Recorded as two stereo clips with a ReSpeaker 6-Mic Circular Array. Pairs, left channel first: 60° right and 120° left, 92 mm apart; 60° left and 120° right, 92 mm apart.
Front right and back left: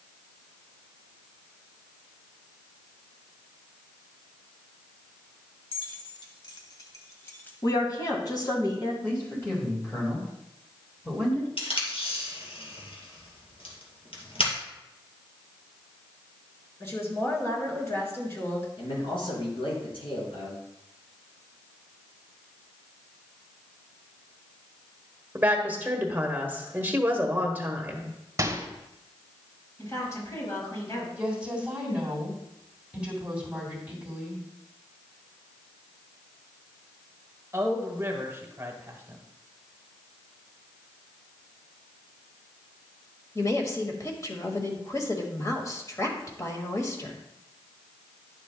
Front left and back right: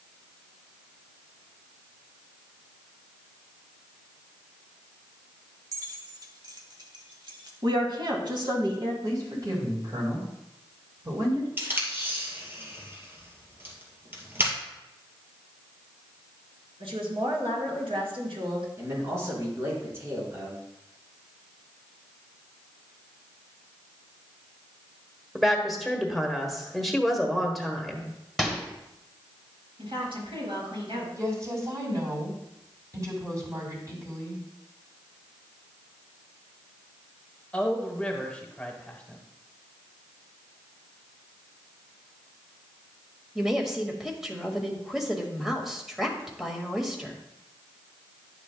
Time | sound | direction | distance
5.7 | keys jangling | 70° right | 1.7 m
7.6 | a woman speaking | 95° right | 2 m
9.0 | a man speaking | 120° right | 2 m
11.6 | tape being pulled | 55° right | 2 m
16.8 | a woman speaking | 120° right | 3.5 m
18.8 | a man speaking | 60° right | 3.5 m
25.4 | a woman speaking | 150° left | 1.1 m
28.4 | a microwave | 155° left | 1.3 m
29.8 | a woman speaking | 110° right | 4.5 m
31.2 | a woman speaking | 165° right | 2.5 m
37.5 | a man speaking | 125° left | 1.3 m
43.4 | a woman speaking | 35° right | 1.4 m